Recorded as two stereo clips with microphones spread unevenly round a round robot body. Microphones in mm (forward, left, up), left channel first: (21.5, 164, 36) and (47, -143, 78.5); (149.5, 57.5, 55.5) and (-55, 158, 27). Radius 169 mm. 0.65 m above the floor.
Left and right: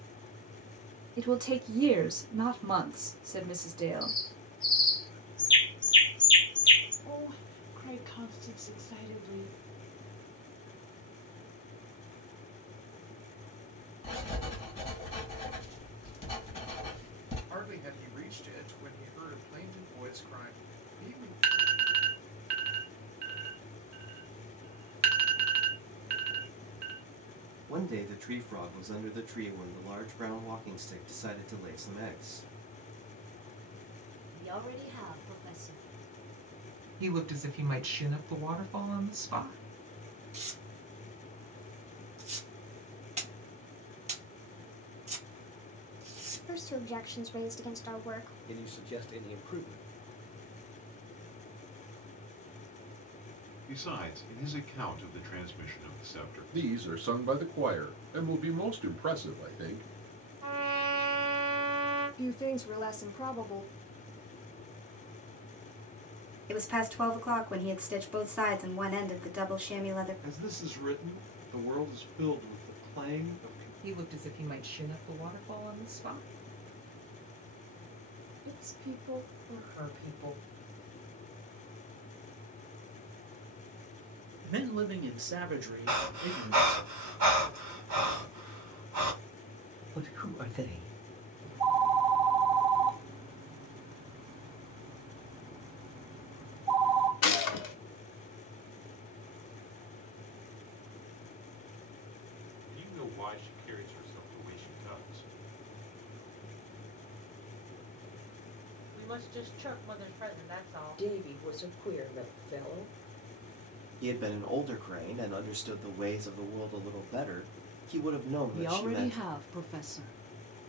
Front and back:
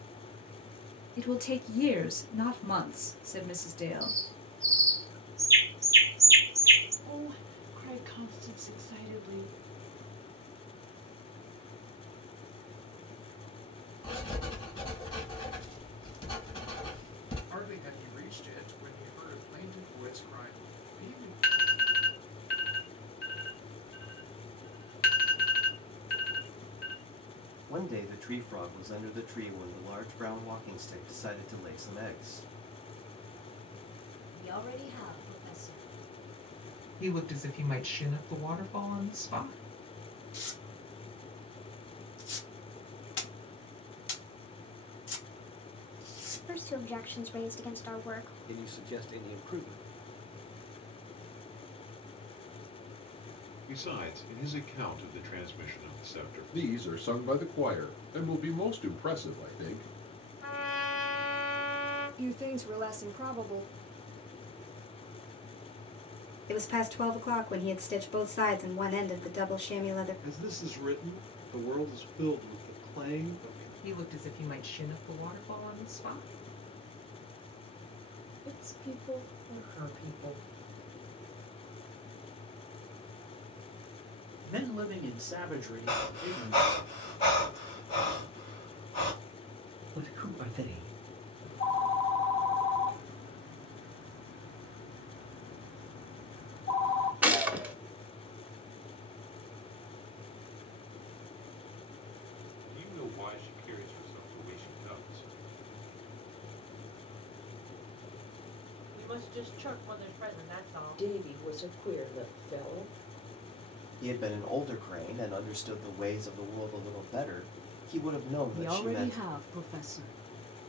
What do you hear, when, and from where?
1.2 s a woman speaking: 5° right, 1.1 m
4.0 s a bird: 120° left, 0.6 m
7.0 s a woman speaking: 165° left, 0.8 m
14.0 s writing: 40° left, 1.5 m
17.5 s a man speaking: 25° right, 1.7 m
21.4 s an alarm: 70° right, 0.7 m
27.7 s a man speaking: 105° right, 1.0 m
34.3 s a woman speaking: 15° right, 1.6 m
37.0 s a woman speaking: 85° right, 1.6 m
40.3 s tearing paper: 15° right, 0.9 m
46.5 s a woman speaking: 60° left, 0.6 m
48.5 s a man speaking: 45° left, 0.7 m
53.7 s a man speaking: 15° left, 1.4 m
56.5 s a man speaking: 55° right, 0.9 m
60.4 s a trumpet: 10° right, 1.5 m
62.2 s a woman speaking: 125° left, 0.5 m
66.5 s a woman speaking: 5° left, 1.6 m
70.2 s a man speaking: 40° right, 1.1 m
73.8 s a woman speaking: 25° right, 0.8 m
78.5 s a woman speaking: 90° right, 1.2 m
84.4 s a man speaking: 135° right, 0.8 m
85.9 s breathing: 90° right, 1.5 m
90.0 s a man speaking: 175° left, 0.9 m
91.4 s a phone ringing: 5° right, 0.6 m
97.2 s a gunshot: 70° left, 0.7 m
102.6 s a man speaking: straight ahead, 1.6 m
108.9 s a woman speaking: 165° right, 0.9 m
111.0 s a woman speaking: 35° left, 1.2 m
114.0 s a man speaking: 105° right, 1.3 m
118.5 s a woman speaking: 165° left, 0.6 m